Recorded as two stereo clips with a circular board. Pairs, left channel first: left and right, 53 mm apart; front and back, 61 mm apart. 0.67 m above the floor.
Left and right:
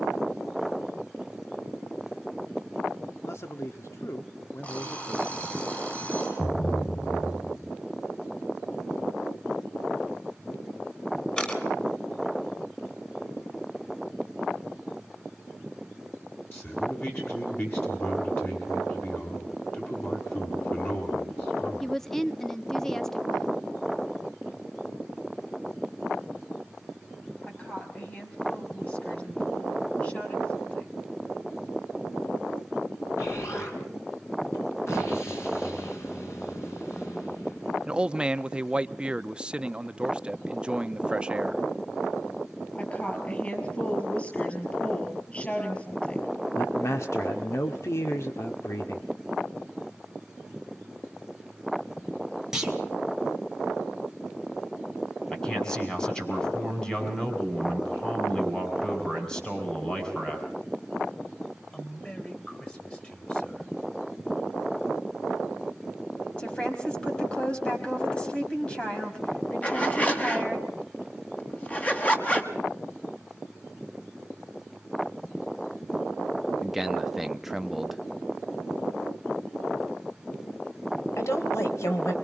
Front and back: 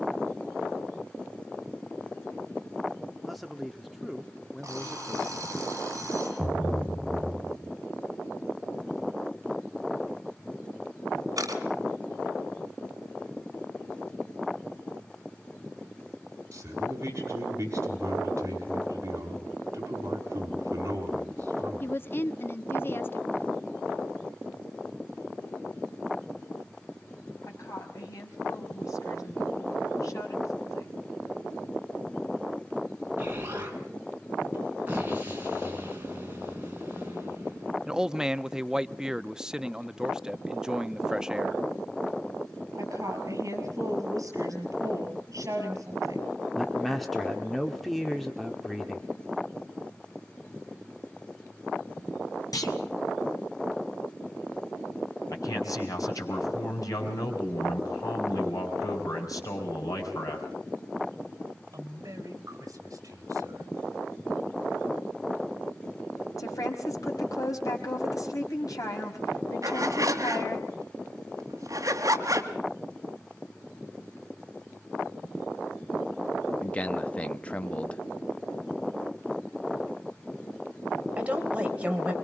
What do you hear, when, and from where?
3.2 s a man speaking: 90° left, 1.2 m
4.6 s an alarm clock: 140° left, 9.5 m
6.4 s a thud: 110° left, 1.4 m
11.4 s a camera shutter: 155° left, 3 m
16.5 s a man speaking: 135° left, 6 m
21.8 s a woman speaking: 15° left, 0.8 m
27.4 s a woman speaking: 30° left, 5.5 m
33.2 s an explosion: 120° left, 4.5 m
37.9 s a man speaking: 120° right, 0.5 m
42.8 s a woman speaking: 155° left, 6.5 m
46.5 s a man speaking: 90° left, 1.4 m
52.5 s a clunk: 10° right, 3 m
55.3 s a man speaking: 15° left, 5.5 m
61.7 s a man speaking: 155° left, 3.5 m
66.4 s a woman speaking: 20° left, 5 m
69.6 s a zipper: 150° left, 1.9 m
76.6 s a man speaking: 15° right, 0.5 m
81.2 s a woman speaking: 110° left, 3 m